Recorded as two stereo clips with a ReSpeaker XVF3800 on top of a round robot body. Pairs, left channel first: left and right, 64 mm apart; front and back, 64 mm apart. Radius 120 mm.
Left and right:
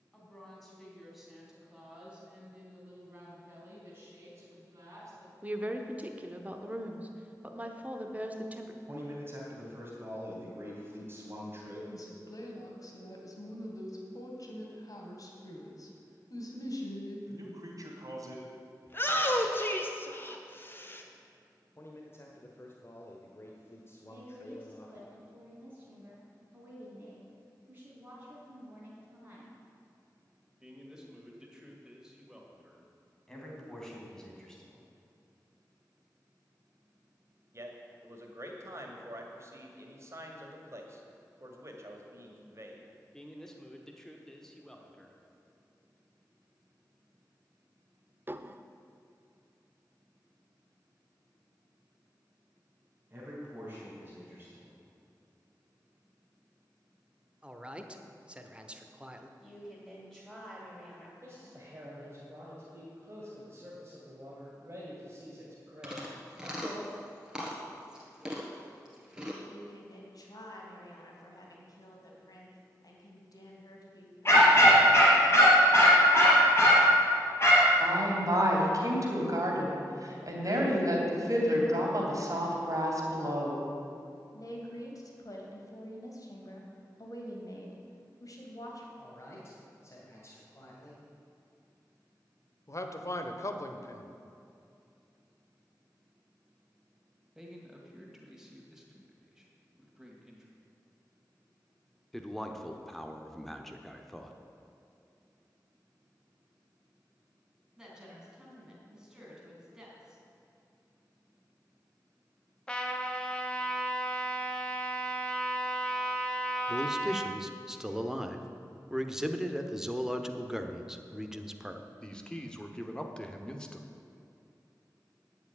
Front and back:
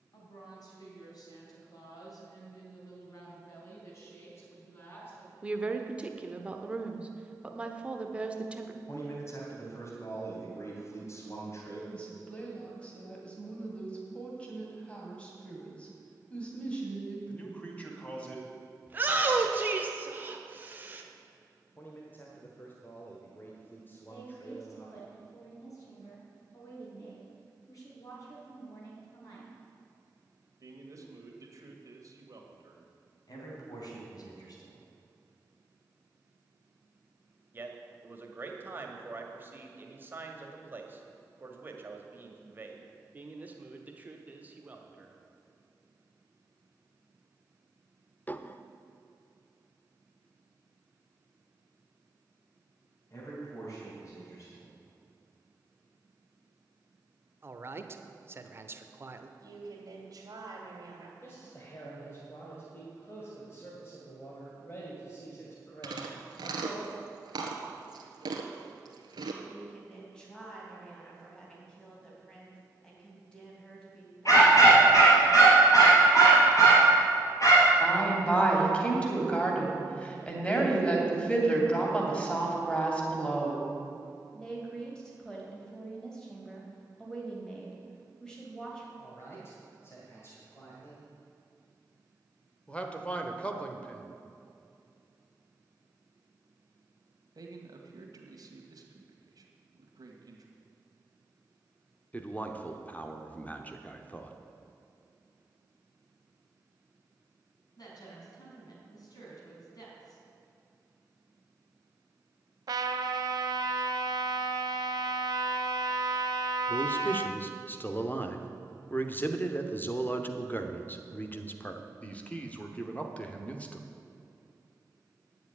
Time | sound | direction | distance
0.1 | a woman speaking | 10° left | 4.5 m
5.4 | a woman speaking | 125° right | 1.2 m
8.9 | a man speaking | 40° right | 3 m
11.9 | a woman speaking | 75° left | 2.5 m
17.3 | a man speaking | 65° right | 2.5 m
18.9 | a shout | 130° left | 1.7 m
21.8 | a man speaking | 50° left | 1.3 m
24.0 | a woman speaking | 30° right | 4 m
30.6 | a man speaking | 165° right | 2.5 m
33.3 | a man speaking | 10° left | 3.5 m
37.5 | a man speaking | 125° right | 1.9 m
43.1 | a man speaking | 165° left | 1.6 m
48.3 | dishes clattering | 50° right | 0.7 m
53.1 | a man speaking | 30° right | 4 m
57.4 | a man speaking | 150° right | 1.1 m
59.4 | a woman speaking | straight behind | 2.5 m
61.2 | a man speaking | 45° right | 3 m
65.8 | chewing | 170° right | 1.5 m
69.4 | a woman speaking | 80° left | 3 m
74.2 | a dog barking | 40° left | 4 m
77.8 | a woman speaking | 70° right | 3 m
84.3 | a woman speaking | 80° left | 3 m
89.0 | a man speaking | 50° left | 2.5 m
92.7 | a man speaking | 70° left | 1.3 m
97.3 | a man speaking | 170° right | 2 m
102.1 | a man speaking | 10° left | 1.1 m
107.8 | a woman speaking | 10° right | 4 m
112.7 | a trumpet | 165° left | 0.8 m
116.7 | a man speaking | 15° right | 1.1 m
122.0 | a man speaking | 35° left | 1.3 m